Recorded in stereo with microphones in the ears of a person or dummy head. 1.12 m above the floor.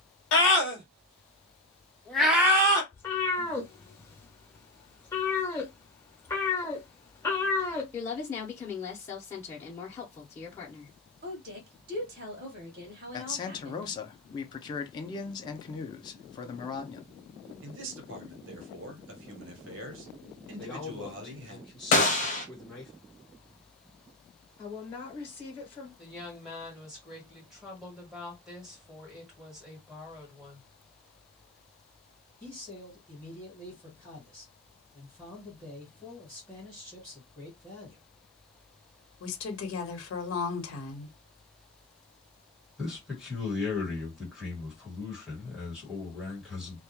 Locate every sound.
0.3 s a scream: 70° left (ahead or behind), 1.3 m; by 2.8 s 25° right (ahead or behind), 0.9 m
2.9 s a cat meowing: 15° left (ahead or behind), 0.7 m
7.9 s a woman speaking: 15° left (ahead or behind), 0.7 m
11.2 s a woman speaking: 45° right (ahead or behind), 0.9 m
13.1 s a man speaking: 25° left (ahead or behind), 0.5 m
17.6 s a man speaking: 65° right (ahead or behind), 0.9 m
20.6 s a man speaking: 5° left (ahead or behind), 1.4 m
21.9 s a gunshot: 45° left (ahead or behind), 0.6 m
24.6 s a woman speaking: 15° left (ahead or behind), 0.9 m
26.0 s a woman speaking: centre (ahead or behind), 1.4 m
32.4 s a man speaking: 5° left (ahead or behind), 1.5 m
39.2 s a woman speaking: 70° left (ahead or behind), 1.1 m
42.8 s a man speaking: 5° right (ahead or behind), 1.4 m